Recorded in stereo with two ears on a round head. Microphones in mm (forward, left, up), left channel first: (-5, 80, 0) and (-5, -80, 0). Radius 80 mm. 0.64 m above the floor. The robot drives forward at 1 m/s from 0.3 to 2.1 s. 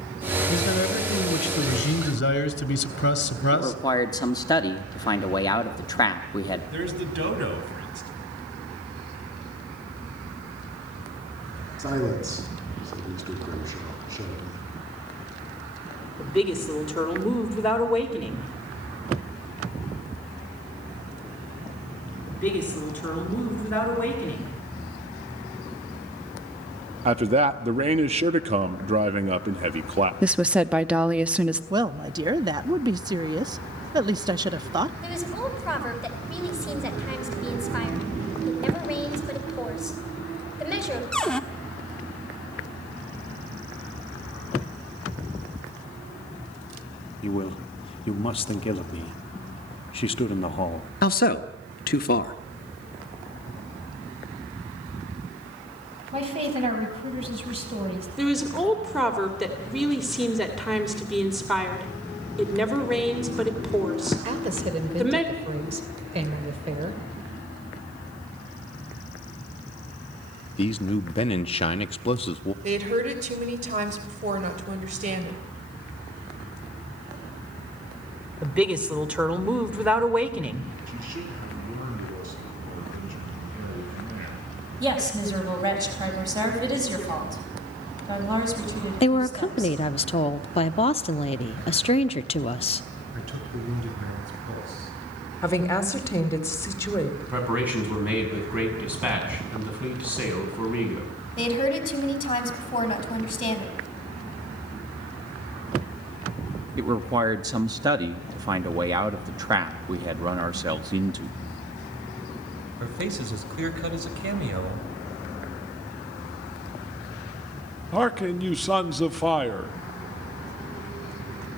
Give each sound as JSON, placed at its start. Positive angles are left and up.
{"t": 0.5, "sound": "a man speaking", "side_deg": 45, "distance_m": 2.0}
{"t": 3.5, "sound": "a man speaking", "side_deg": 20, "distance_m": 1.4}
{"t": 6.7, "sound": "a man speaking", "side_deg": -70, "distance_m": 4.0}
{"t": 11.8, "sound": "a man speaking", "side_deg": -20, "distance_m": 6.0}
{"t": 16.2, "sound": "a woman speaking", "side_deg": 0, "distance_m": 2.5}
{"t": 22.3, "sound": "a woman speaking", "side_deg": 10, "distance_m": 7.5}
{"t": 27.1, "sound": "a man speaking", "side_deg": -35, "distance_m": 0.9}
{"t": 30.2, "sound": "a woman speaking", "side_deg": -5, "distance_m": 0.6}
{"t": 31.7, "sound": "a woman speaking", "side_deg": -25, "distance_m": 0.6}
{"t": 35.0, "sound": "a woman speaking", "side_deg": -5, "distance_m": 3.5}
{"t": 41.1, "sound": "a cupboard door", "side_deg": 5, "distance_m": 1.1}
{"t": 47.2, "sound": "a man speaking", "side_deg": 30, "distance_m": 1.0}
{"t": 51.0, "sound": "a man speaking", "side_deg": 55, "distance_m": 1.1}
{"t": 56.1, "sound": "a woman speaking", "side_deg": -35, "distance_m": 4.5}
{"t": 58.2, "sound": "a woman speaking", "side_deg": 0, "distance_m": 3.0}
{"t": 64.2, "sound": "a woman speaking", "side_deg": -35, "distance_m": 2.5}
{"t": 70.6, "sound": "a man speaking", "side_deg": 30, "distance_m": 0.7}
{"t": 72.6, "sound": "a woman speaking", "side_deg": -40, "distance_m": 3.5}
{"t": 78.4, "sound": "a woman speaking", "side_deg": -5, "distance_m": 2.0}
{"t": 80.9, "sound": "a man speaking", "side_deg": -50, "distance_m": 7.5}
{"t": 84.8, "sound": "a woman speaking", "side_deg": -20, "distance_m": 4.5}
{"t": 89.0, "sound": "a woman speaking", "side_deg": 35, "distance_m": 0.9}
{"t": 93.1, "sound": "a man speaking", "side_deg": -75, "distance_m": 6.0}
{"t": 95.4, "sound": "a woman speaking", "side_deg": 15, "distance_m": 2.5}
{"t": 97.2, "sound": "a man speaking", "side_deg": -10, "distance_m": 6.5}
{"t": 101.4, "sound": "a woman speaking", "side_deg": 30, "distance_m": 4.5}
{"t": 106.8, "sound": "a man speaking", "side_deg": -20, "distance_m": 0.9}
{"t": 112.8, "sound": "a man speaking", "side_deg": -70, "distance_m": 3.5}
{"t": 117.9, "sound": "a man speaking", "side_deg": 0, "distance_m": 1.1}